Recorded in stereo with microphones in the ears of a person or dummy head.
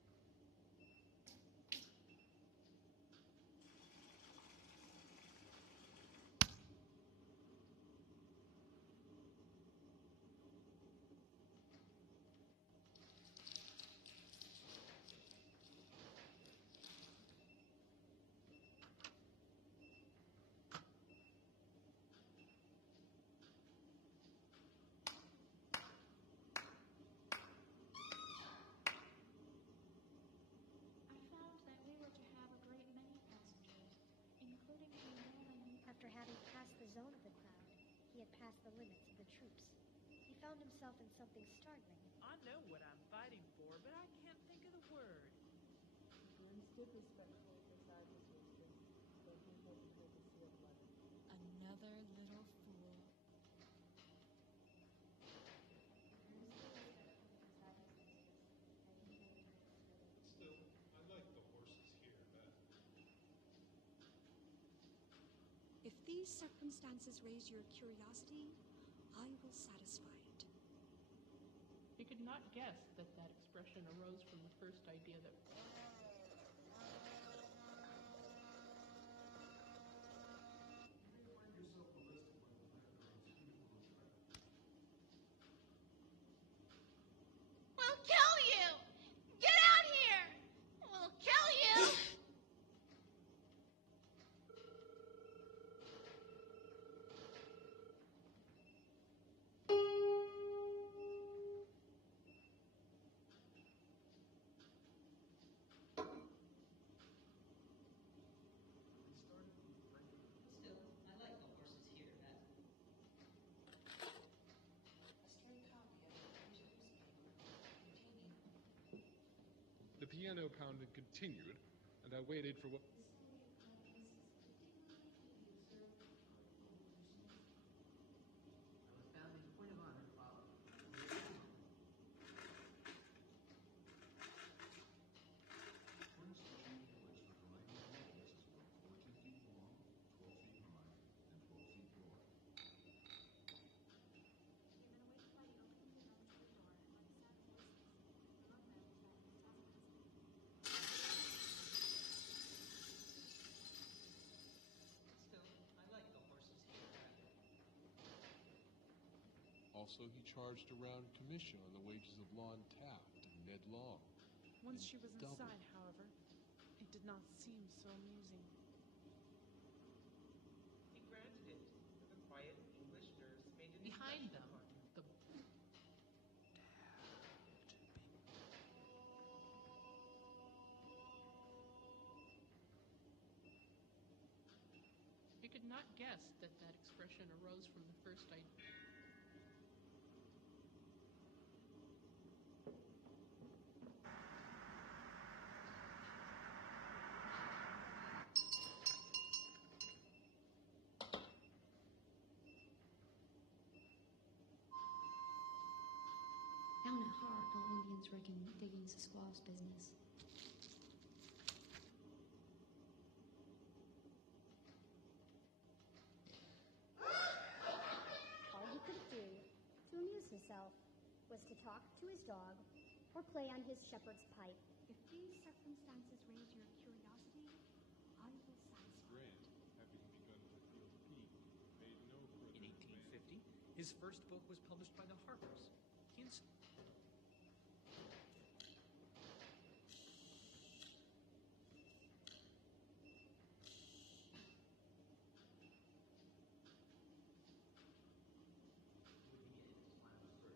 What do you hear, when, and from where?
1.3 s a splash: 15° right (ahead or behind), 1.6 m
3.6 s boiling: 50° left (ahead or behind), 2.5 m
6.4 s hammering: 60° right (ahead or behind), 0.5 m
12.9 s crumpling: 45° left (ahead or behind), 9 m
18.8 s a microwave: 75° right (ahead or behind), 0.6 m
25.1 s a clap: 15° left (ahead or behind), 1.7 m
27.9 s a scream: 35° left (ahead or behind), 6.5 m
31.1 s a woman speaking: 40° right (ahead or behind), 3 m
35.9 s a woman speaking: 5° left (ahead or behind), 1.3 m
42.2 s a woman speaking: 55° left (ahead or behind), 0.7 m
46.2 s a woman speaking: 25° left (ahead or behind), 1.4 m
51.3 s a woman speaking: 25° right (ahead or behind), 0.7 m
56.1 s a woman speaking: 20° right (ahead or behind), 9 m
60.1 s a man speaking: 50° left (ahead or behind), 4 m
65.8 s a woman speaking: 25° right (ahead or behind), 0.6 m
72.0 s a woman speaking: 35° right (ahead or behind), 1.5 m
75.5 s a blender: 65° right (ahead or behind), 0.8 m
81.0 s a man speaking: 80° left, 8.5 m
84.3 s hammering: 60° left (ahead or behind), 1.5 m
87.8 s a shout: 45° right (ahead or behind), 0.6 m
91.8 s a sneeze: 45° left (ahead or behind), 0.7 m
94.5 s a ringtone: 65° right (ahead or behind), 1.8 m
99.7 s a piano: 25° left (ahead or behind), 1.2 m
106.0 s dishes clattering: 20° right (ahead or behind), 1.5 m
109.0 s a man speaking: 80° left, 1.7 m
110.4 s a man speaking: 50° left (ahead or behind), 8.5 m
113.7 s cutlery clinking: 25° left (ahead or behind), 0.7 m
115.2 s a woman speaking: 30° left (ahead or behind), 8 m
118.4 s running footsteps: 50° right (ahead or behind), 1.8 m; by 120.9 s 70° right (ahead or behind), 3.5 m
120.0 s a man speaking: 40° right (ahead or behind), 0.7 m
122.9 s a woman speaking: 85° left, 10 m
128.9 s a man speaking: 70° right (ahead or behind), 3 m
130.7 s cutlery clinking: 50° left (ahead or behind), 1.9 m
136.2 s a man speaking: 10° right (ahead or behind), 10 m
142.6 s breaking glass: 60° right (ahead or behind), 2.5 m
144.8 s a woman speaking: 75° left (ahead or behind), 3.5 m
150.7 s dishes clattering: 80° left, 2.5 m
155.1 s a man speaking: 75° right (ahead or behind), 6 m
159.7 s a man speaking: 30° left (ahead or behind), 0.8 m
164.6 s a woman speaking: 30° right (ahead or behind), 0.6 m
170.9 s a woman speaking: 10° left (ahead or behind), 5.5 m
173.8 s a woman speaking: 75° right (ahead or behind), 1.2 m
175.2 s a whoosh: 65° right (ahead or behind), 1.3 m
176.6 s whispering: 80° left, 1.2 m
178.6 s singing: 40° right (ahead or behind), 6.5 m
185.4 s a woman speaking: 55° right (ahead or behind), 1.1 m
188.6 s a bell: 60° left (ahead or behind), 8 m
192.2 s running footsteps: 40° right (ahead or behind), 3.5 m; by 193.9 s 55° right (ahead or behind), 4 m
194.0 s a bird: 60° right (ahead or behind), 1.3 m
198.3 s a bell: 15° right (ahead or behind), 2.5 m
201.0 s a door slam: 25° left (ahead or behind), 0.9 m
204.7 s a flute: 75° right (ahead or behind), 1.9 m
206.8 s a woman speaking: 70° left (ahead or behind), 1.9 m
210.2 s sawing: 65° right (ahead or behind), 1.0 m
216.3 s laughter: 65° left (ahead or behind), 9 m
218.5 s a woman speaking: 15° left (ahead or behind), 0.7 m
224.9 s a woman speaking: 5° right (ahead or behind), 1.6 m
228.8 s a man speaking: 40° left (ahead or behind), 1.0 m
232.5 s a man speaking: 65° left (ahead or behind), 0.9 m
235.4 s tapping: 75° left (ahead or behind), 0.7 m
238.3 s a camera shutter: 85° left, 7.5 m
244.3 s a snare drum: 10° left (ahead or behind), 10 m
249.2 s a man speaking: 80° left, 5 m